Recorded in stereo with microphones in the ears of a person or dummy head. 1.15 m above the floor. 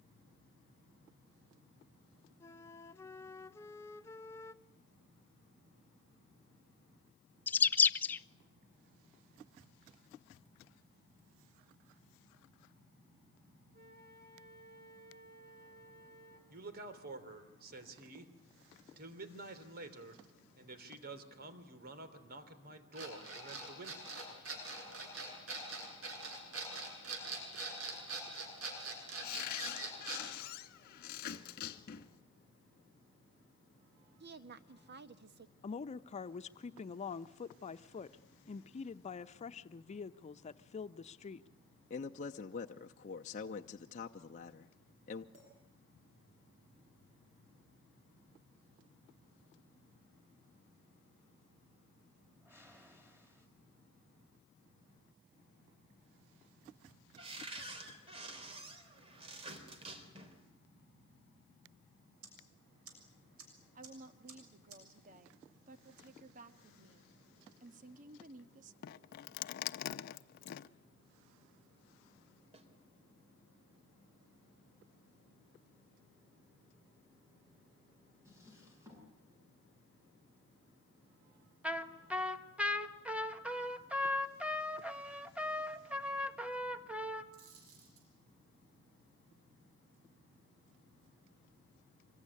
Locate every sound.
2.4 s a flute: 10° left (ahead or behind), 0.6 m
7.5 s a bird: 5° left (ahead or behind), 0.5 m
13.7 s a flute: 45° right (ahead or behind), 2.5 m
16.5 s a man speaking: 55° right (ahead or behind), 3 m
22.9 s an alarm clock: 70° right (ahead or behind), 7.5 m
29.2 s a cupboard door: 45° left (ahead or behind), 2 m
34.2 s a woman speaking: 50° right (ahead or behind), 1.0 m
35.6 s a woman speaking: 35° left (ahead or behind), 0.8 m
41.9 s a man speaking: 35° left (ahead or behind), 0.8 m
45.3 s a clink: 45° right (ahead or behind), 9.5 m
52.3 s a whoosh: 10° right (ahead or behind), 3 m
57.2 s a cupboard door: 35° right (ahead or behind), 3.5 m
62.2 s ticking: 85° right, 7 m
63.8 s a woman speaking: 50° right (ahead or behind), 1.6 m
68.8 s dripping: 60° left (ahead or behind), 0.7 m
72.5 s a snare drum: 40° right (ahead or behind), 3.5 m
78.2 s a drawer: 20° right (ahead or behind), 8.5 m
81.6 s a trumpet: 10° right (ahead or behind), 1.4 m
87.3 s a dropped coin: 70° right (ahead or behind), 6 m